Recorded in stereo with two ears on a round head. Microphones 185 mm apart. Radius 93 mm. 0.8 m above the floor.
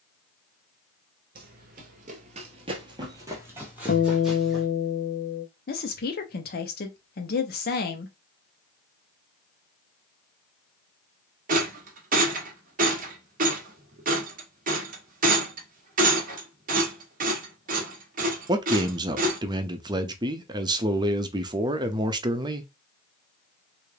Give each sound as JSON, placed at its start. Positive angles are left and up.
{"t": 1.4, "sound": "running footsteps", "side_deg": -45, "distance_m": 1.1}
{"t": 3.9, "sound": "a guitar", "side_deg": 35, "distance_m": 0.8}
{"t": 5.7, "sound": "a woman speaking", "side_deg": 45, "distance_m": 0.8}
{"t": 11.5, "sound": "a rattle", "side_deg": -40, "distance_m": 1.0}
{"t": 18.5, "sound": "a man speaking", "side_deg": -20, "distance_m": 0.6}